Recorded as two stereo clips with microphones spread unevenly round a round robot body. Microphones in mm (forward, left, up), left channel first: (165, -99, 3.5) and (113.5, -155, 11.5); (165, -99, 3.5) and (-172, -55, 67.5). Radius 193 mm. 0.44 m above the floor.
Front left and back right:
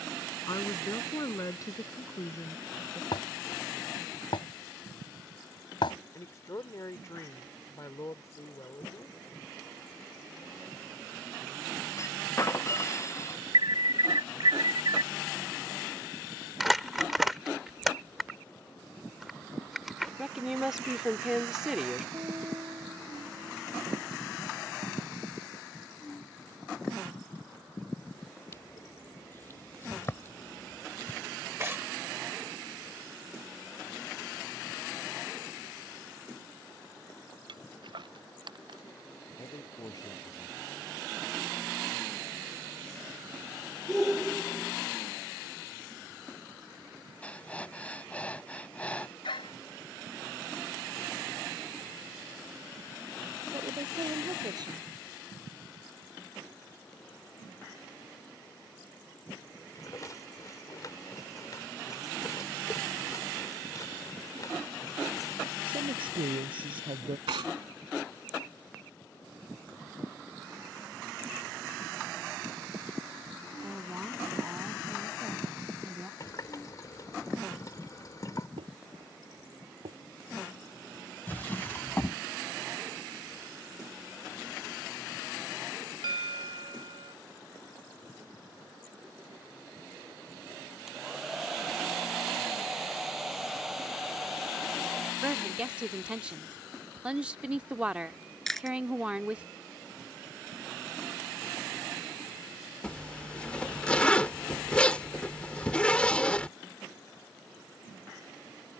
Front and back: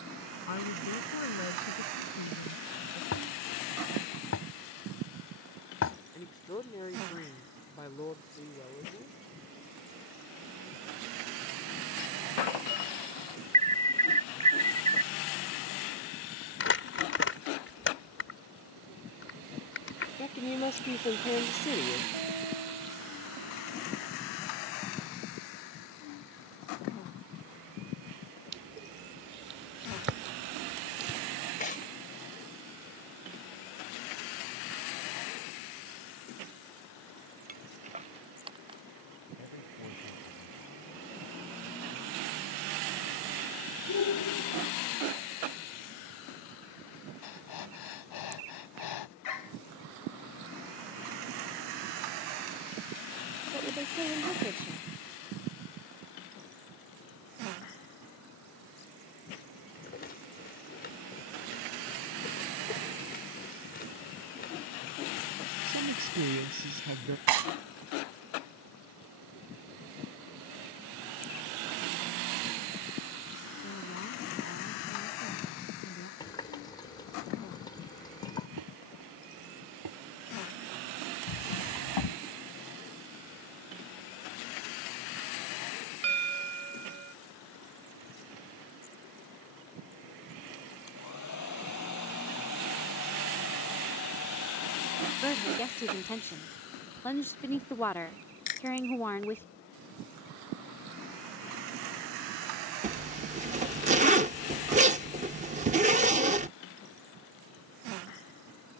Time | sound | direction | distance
0.5 | a woman speaking | 10° left | ?
3.1 | dishes clattering | 45° left | ?
6.1 | a woman speaking | 55° left | ?
12.0 | a clunk | 5° right | ?
13.5 | an alarm | 115° right | ?
16.6 | crumpling | 40° right | ?
20.2 | a woman speaking | 45° right | ?
22.1 | a guitar | 150° left | ?
28.5 | crushing | 105° left | ?
31.6 | tearing paper | 70° right | ?
37.5 | footsteps | 120° right | ?
39.4 | a man speaking | 10° left | ?
43.9 | a shout | 45° right | ?
47.2 | breathing | 30° right | ?
49.2 | a dog barking | 40° left | ?
53.5 | a woman speaking | 105° right | ?
59.8 | a rattle | 40° left | ?
65.7 | a man speaking | 145° right | ?
67.3 | tearing paper | 170° right | ?
73.6 | a woman speaking | 55° right | ?
76.2 | a running tap | 60° left | ?
78.6 | dishes clattering | 155° right | ?
81.3 | a drawer | 25° right | ?
86.0 | a bell | 135° right | ?
90.9 | a hair dryer | 45° right | ?
95.2 | a woman speaking | 60° right | ?
98.5 | chewing | 40° right | ?
102.8 | a zipper | 100° left | ?